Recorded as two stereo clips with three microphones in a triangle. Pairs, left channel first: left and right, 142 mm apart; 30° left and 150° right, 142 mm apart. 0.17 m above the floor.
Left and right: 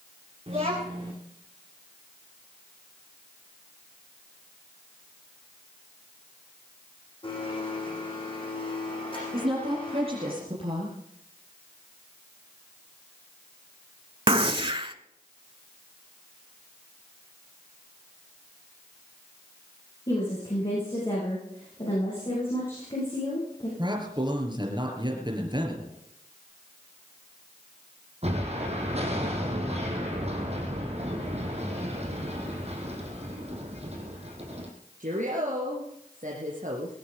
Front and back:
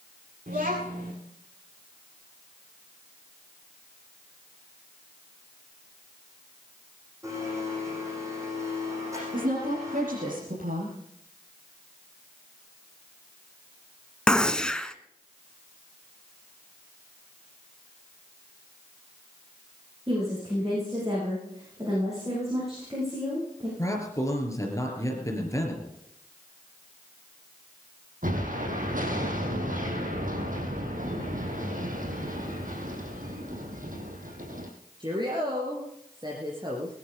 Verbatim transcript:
Yes. Is not that prejudice, Papa? He was as convinced as ever that unless there was much to conceal... Perhaps balloons had not yet been invented. Cheerio, said his host.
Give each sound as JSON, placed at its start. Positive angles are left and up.
{"t": 0.5, "sound": "a child speaking", "azimuth_deg": -135, "distance_m": 7.5}
{"t": 7.2, "sound": "a blender", "azimuth_deg": 140, "distance_m": 8.5}
{"t": 9.3, "sound": "a woman speaking", "azimuth_deg": -135, "distance_m": 5.5}
{"t": 14.3, "sound": "a gunshot", "azimuth_deg": -55, "distance_m": 0.6}
{"t": 20.1, "sound": "a woman speaking", "azimuth_deg": 140, "distance_m": 9.5}
{"t": 23.8, "sound": "a man speaking", "azimuth_deg": -35, "distance_m": 4.0}
{"t": 28.2, "sound": "an explosion", "azimuth_deg": -130, "distance_m": 3.5}
{"t": 35.0, "sound": "a woman speaking", "azimuth_deg": -95, "distance_m": 3.0}